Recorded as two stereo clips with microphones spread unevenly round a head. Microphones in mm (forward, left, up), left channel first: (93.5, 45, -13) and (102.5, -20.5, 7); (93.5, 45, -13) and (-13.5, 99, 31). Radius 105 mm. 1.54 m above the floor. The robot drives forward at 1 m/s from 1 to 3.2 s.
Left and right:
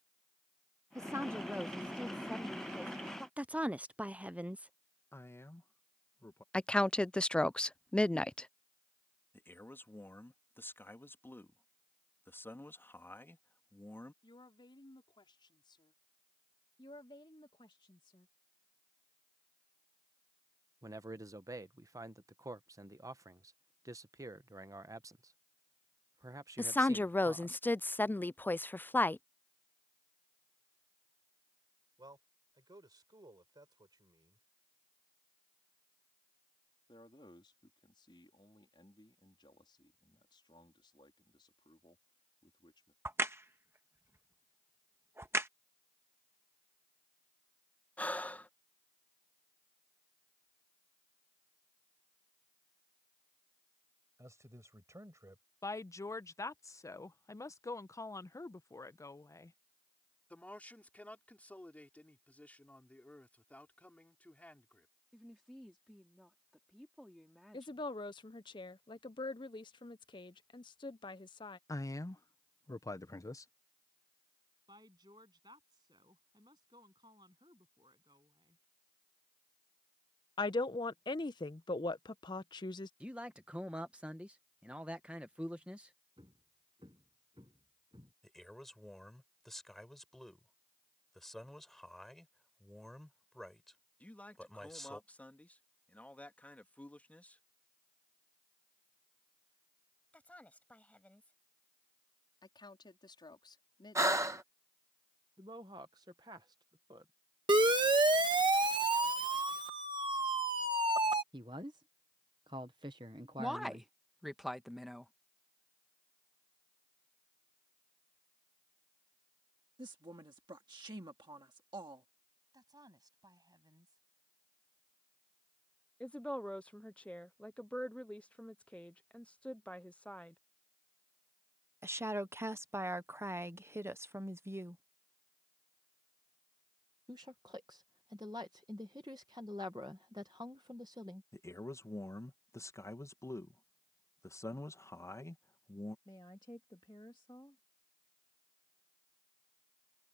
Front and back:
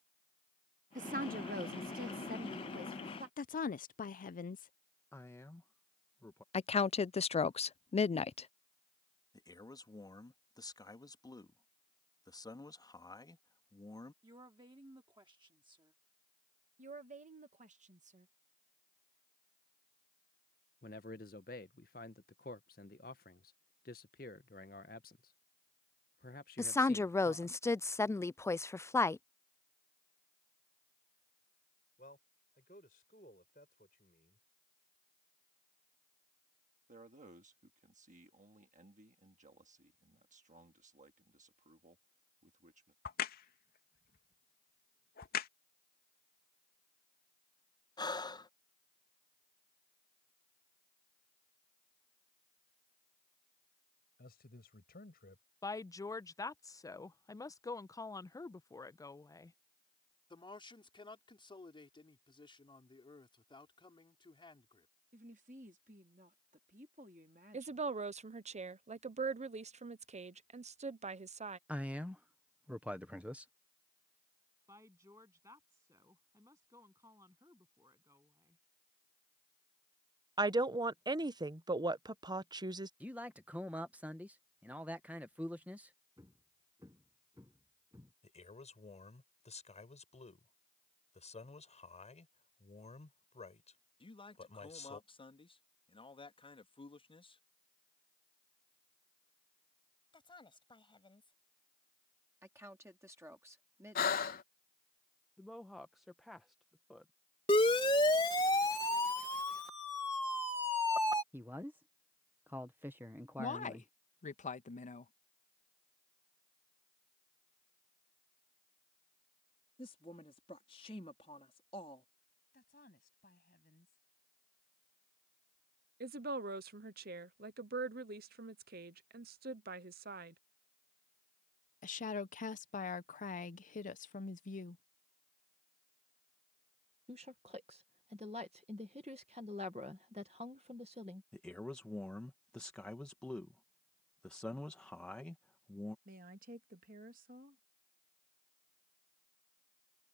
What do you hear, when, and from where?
0.9 s a woman speaking: 155° right; by 3.3 s 175° right
3.4 s a woman speaking: 15° right
5.1 s a man speaking: 45° left
6.5 s a woman speaking: 20° left
9.3 s a man speaking: 35° left
14.2 s a woman speaking: 100° left
16.8 s a woman speaking: 140° left
20.8 s a man speaking: 75° right
26.6 s a woman speaking: 40° left
32.0 s a man speaking: 80° right
36.9 s a man speaking: 135° left
43.0 s a crack: 50° right
48.0 s breathing: 30° left
54.2 s a man speaking: 45° right
55.6 s a woman speaking: 50° left
60.3 s a man speaking: 25° left
65.1 s a woman speaking: 165° right
67.5 s a woman speaking: 125° left
71.7 s a man speaking: 70° left
74.7 s a woman speaking: 130° right
80.4 s a woman speaking: 125° left
83.0 s a man speaking: 145° right
86.2 s hammering: 130° right
88.2 s a man speaking: 10° left
94.0 s a man speaking: 25° left
100.1 s a woman speaking: 25° left
102.4 s a woman speaking: 85° left
104.0 s breathing: 40° right
105.4 s a woman speaking: 120° right
107.5 s a siren: 85° right; by 111.2 s 130° right
111.3 s a man speaking: 125° right
113.4 s a woman speaking: straight ahead
119.8 s a woman speaking: 95° right
122.5 s a woman speaking: 65° right
126.0 s a woman speaking: 175° left
131.8 s a woman speaking: 25° right
137.1 s a woman speaking: 145° right
141.3 s a man speaking: 55° left
146.1 s a woman speaking: 170° left